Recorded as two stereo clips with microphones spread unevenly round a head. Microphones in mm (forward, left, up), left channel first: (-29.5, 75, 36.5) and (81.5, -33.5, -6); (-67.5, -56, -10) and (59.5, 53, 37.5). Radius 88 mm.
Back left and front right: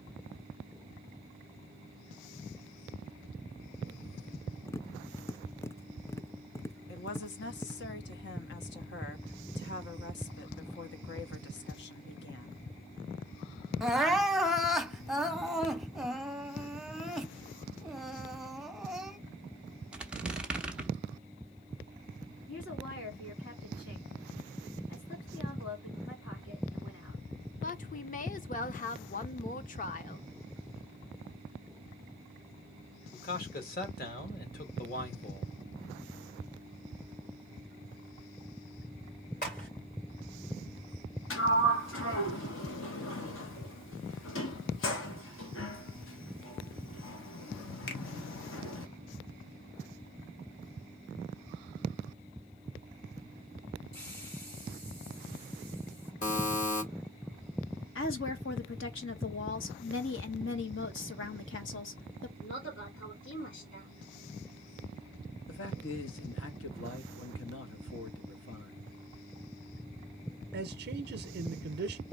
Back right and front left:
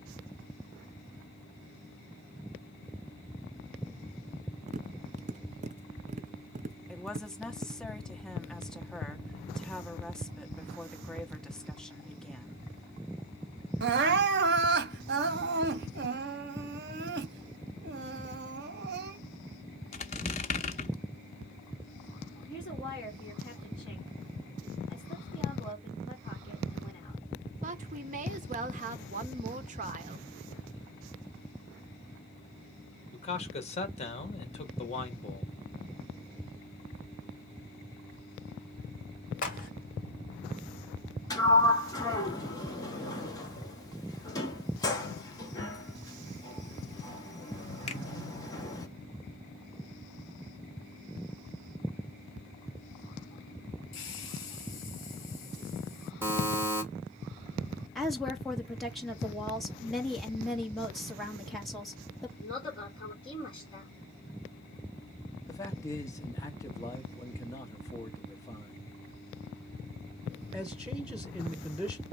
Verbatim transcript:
It was as necessary to him as to her to have a respite before the graver discussion began. Here's a wire for your Captain Chink. I slipped the envelope into my pocket and went out. But we may as well have one more trial. Lukashka sat down and took the wine bowl. As were for the protection of the walls, many and many moats surround the castles. The, the fact is, in active life, one cannot afford to refine. As changes in the condition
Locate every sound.
4.7 s tapping: 50° left, 0.6 m
6.9 s a woman speaking: 145° left, 0.9 m
13.8 s crying: 25° left, 0.7 m
19.9 s a squeak: 160° right, 0.6 m
22.5 s a woman speaking: 160° left, 2.5 m
27.6 s a woman speaking: 95° left, 0.8 m
33.1 s a man speaking: straight behind, 1.4 m
39.4 s a crack: 175° left, 3 m
41.3 s a sliding door: 155° left, 1.3 m
47.9 s a finger snap: 165° left, 1.2 m
53.9 s a hiss: 160° right, 2 m
56.2 s a buzzer: 110° left, 1.6 m
58.0 s a woman speaking: 135° left, 1.4 m
62.4 s a woman speaking: 155° left, 3 m
65.5 s a man speaking: 150° left, 1.3 m
70.5 s a man speaking: 45° right, 0.5 m